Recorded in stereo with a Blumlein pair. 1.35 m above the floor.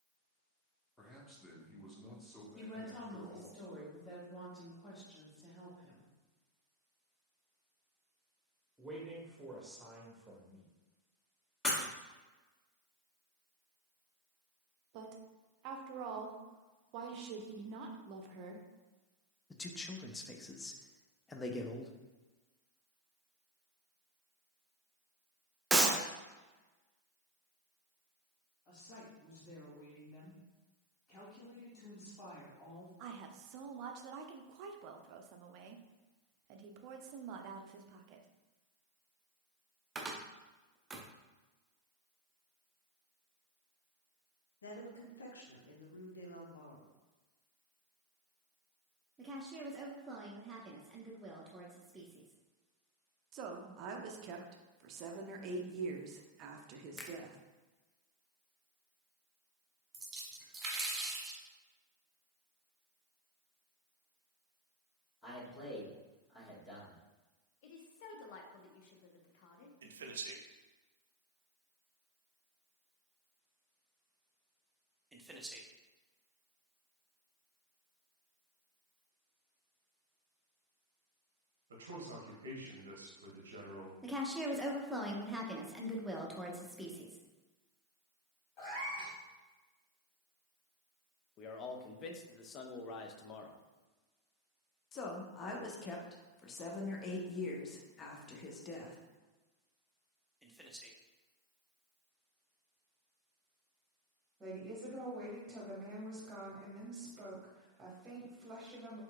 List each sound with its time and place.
1.0 s a man speaking: 15° left, 1.2 m
2.5 s a woman speaking: 20° left, 1.2 m
8.8 s a man speaking: 10° right, 1.2 m
11.6 s breaking glass: 25° left, 1.6 m
14.9 s a woman speaking: 45° right, 0.7 m
19.5 s a man speaking: 20° left, 0.6 m
25.7 s a clap: 5° right, 0.6 m
28.7 s a woman speaking: 40° left, 1.9 m
33.0 s a woman speaking: 45° right, 0.5 m
40.0 s a cupboard door: 15° right, 0.6 m
44.6 s a woman speaking: 70° left, 0.8 m
49.2 s a woman speaking: 10° right, 0.6 m
53.3 s a woman speaking: 40° right, 0.5 m
57.0 s a finger snap: 10° left, 0.5 m
59.9 s a splash: 20° right, 1.3 m
65.2 s a man speaking: 20° left, 1.6 m
67.6 s a woman speaking: 45° left, 0.9 m
69.8 s a man speaking: 65° right, 0.6 m
75.1 s a man speaking: 5° right, 0.7 m
81.7 s a man speaking: 65° right, 0.7 m
84.0 s a woman speaking: straight ahead, 0.8 m
88.6 s a cat meowing: 40° left, 1.6 m
91.4 s a man speaking: 35° left, 0.6 m
94.9 s a woman speaking: 30° left, 0.8 m
100.4 s a man speaking: straight ahead, 0.8 m
104.4 s a woman speaking: 15° right, 1.2 m